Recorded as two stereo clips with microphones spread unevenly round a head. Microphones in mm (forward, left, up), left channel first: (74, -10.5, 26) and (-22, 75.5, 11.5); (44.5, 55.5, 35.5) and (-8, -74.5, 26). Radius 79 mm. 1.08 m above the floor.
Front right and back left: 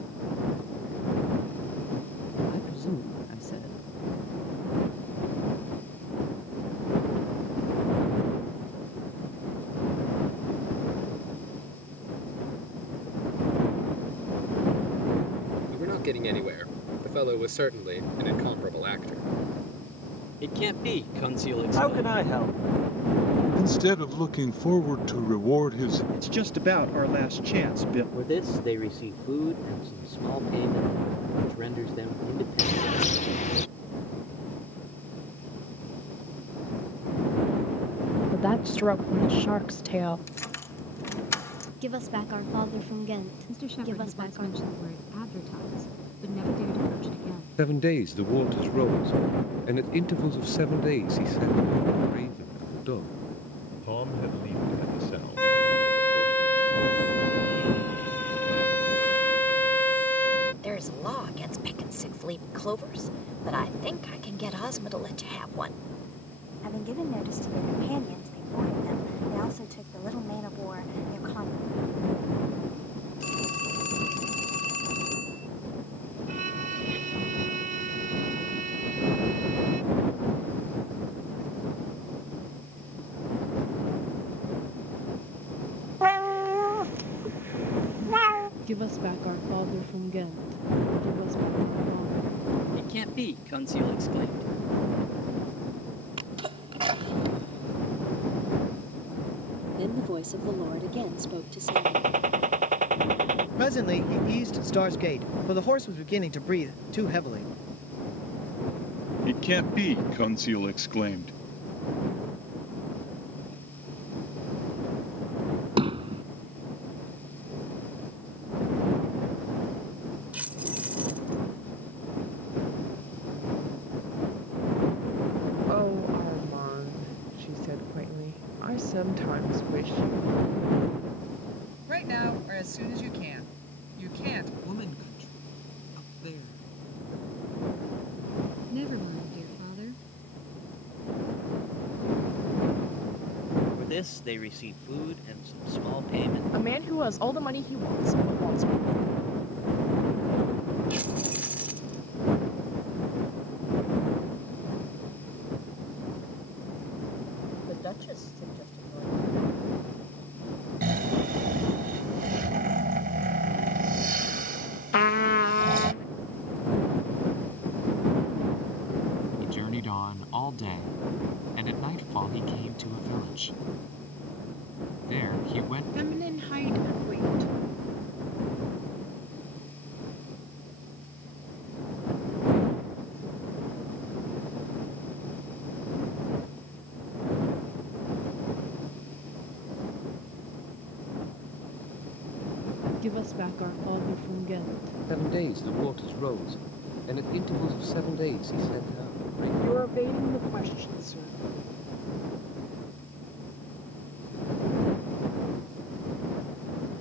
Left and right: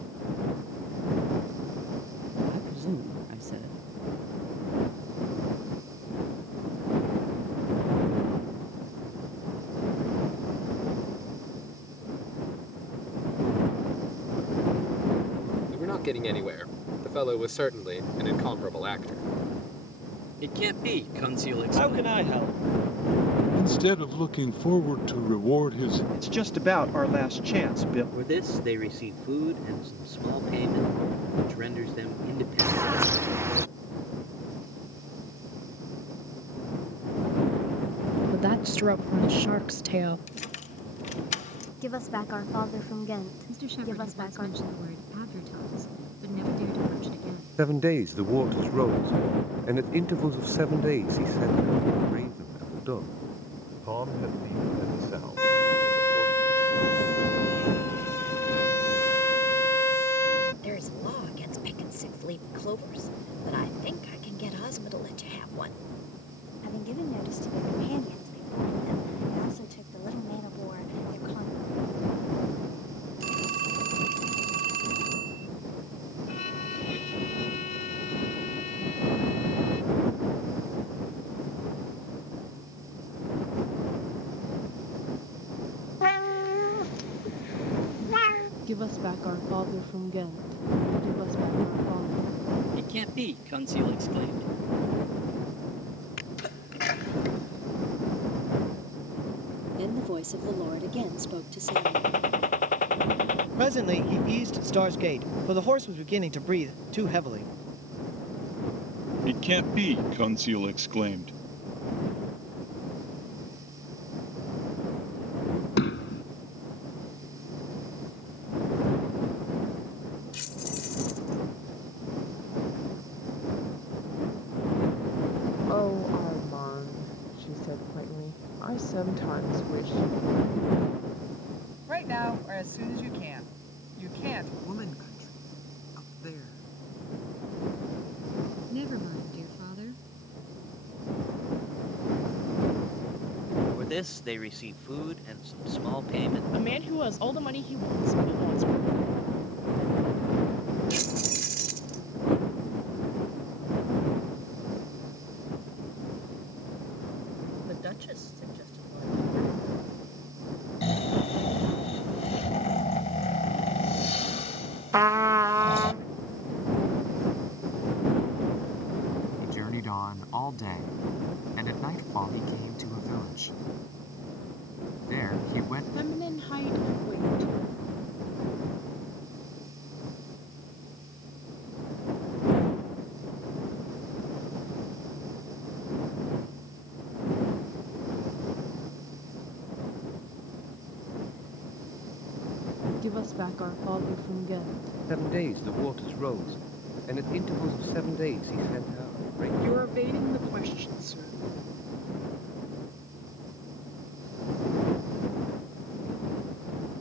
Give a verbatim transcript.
"I presume," I said. We were not getting anywhere. The fellow was certainly an incomparable actor. "It can't be," Conseil exclaimed. "How can I help?" Instead of looking forward to reward his... It's just about our last chance, Bill. For this, they receive food and some small payment, which renders them independent. But that struck from the shark's tail. Give us back our father from Ghent. Mister Shepard, give us back our word. Advertise, but make a dare to mention again. Seven days the waters rose, and at intervals of seven days he said the raven and the dove. Tom had leaped at the sound. There's a law against picking six-leaf clovers, but I think I can get Ozma to let you have one. Having given notice to their companions, they boarded them, and also took the little man of war, their convoy. Give us back our father from Ghent. Give us back our father. It can't be, Conseil exclaimed. Then the voice of the Lord again spoke to Samuel. Presently he eased Star's gait, for the horse was beginning to breathe too heavily. It can't be, Conseil exclaimed. I sometimes wish... Right now, or as soon as you can. You can't. Woman country. Up there. Never mind, dear father. For this, they receive food and some small payment. A man who has all the money he wants, but wants more. Duchess suggested more. He journeyed on all day, and at nightfall he came to a village. There he went... Feminine height and weight. Give us back our father from Ghent. Seven days the waters rose, and at intervals of seven days he sent out a great... You are evading the question, sir.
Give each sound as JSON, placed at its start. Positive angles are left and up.
{"t": 2.5, "sound": "a man speaking", "azimuth_deg": -90}
{"t": 15.7, "sound": "a man speaking", "azimuth_deg": 155}
{"t": 20.4, "sound": "a man speaking", "azimuth_deg": -95}
{"t": 21.8, "sound": "a man speaking", "azimuth_deg": -115}
{"t": 23.6, "sound": "a man speaking", "azimuth_deg": 15}
{"t": 26.1, "sound": "a man speaking", "azimuth_deg": 160}
{"t": 28.1, "sound": "a man speaking", "azimuth_deg": -105}
{"t": 32.6, "sound": "a bird", "azimuth_deg": -50}
{"t": 38.3, "sound": "a woman speaking", "azimuth_deg": -125}
{"t": 40.3, "sound": "keys jangling", "azimuth_deg": 30}
{"t": 41.8, "sound": "a woman speaking", "azimuth_deg": 140}
{"t": 43.5, "sound": "a woman speaking", "azimuth_deg": -130}
{"t": 47.6, "sound": "a man speaking", "azimuth_deg": -40}
{"t": 53.8, "sound": "a man speaking", "azimuth_deg": -40}
{"t": 55.4, "sound": "a violin", "azimuth_deg": 20}
{"t": 60.6, "sound": "a woman speaking", "azimuth_deg": 40}
{"t": 66.6, "sound": "a woman speaking", "azimuth_deg": 30}
{"t": 73.2, "sound": "a phone ringing", "azimuth_deg": -90}
{"t": 76.3, "sound": "a violin", "azimuth_deg": 115}
{"t": 86.0, "sound": "a cat meowing", "azimuth_deg": 60}
{"t": 88.7, "sound": "a woman speaking", "azimuth_deg": -170}
{"t": 92.8, "sound": "a man speaking", "azimuth_deg": -80}
{"t": 96.2, "sound": "a sneeze", "azimuth_deg": 90}
{"t": 99.8, "sound": "a woman speaking", "azimuth_deg": -165}
{"t": 101.7, "sound": "a gunshot", "azimuth_deg": 110}
{"t": 103.6, "sound": "a man speaking", "azimuth_deg": -75}
{"t": 109.3, "sound": "a man speaking", "azimuth_deg": -75}
{"t": 115.8, "sound": "hammering", "azimuth_deg": 85}
{"t": 120.3, "sound": "keys jangling", "azimuth_deg": 55}
{"t": 125.7, "sound": "a woman speaking", "azimuth_deg": 135}
{"t": 131.9, "sound": "a woman speaking", "azimuth_deg": 170}
{"t": 134.6, "sound": "a woman speaking", "azimuth_deg": -5}
{"t": 138.7, "sound": "a woman speaking", "azimuth_deg": -165}
{"t": 143.8, "sound": "a man speaking", "azimuth_deg": -20}
{"t": 146.5, "sound": "a woman speaking", "azimuth_deg": 25}
{"t": 150.9, "sound": "keys jangling", "azimuth_deg": -140}
{"t": 157.7, "sound": "a woman speaking", "azimuth_deg": -110}
{"t": 160.8, "sound": "snoring", "azimuth_deg": 120}
{"t": 164.9, "sound": "a trumpet", "azimuth_deg": -40}
{"t": 169.4, "sound": "a man speaking", "azimuth_deg": 0}
{"t": 175.9, "sound": "a woman speaking", "azimuth_deg": 135}
{"t": 193.0, "sound": "a woman speaking", "azimuth_deg": -175}
{"t": 195.1, "sound": "a man speaking", "azimuth_deg": -5}
{"t": 199.6, "sound": "a woman speaking", "azimuth_deg": -115}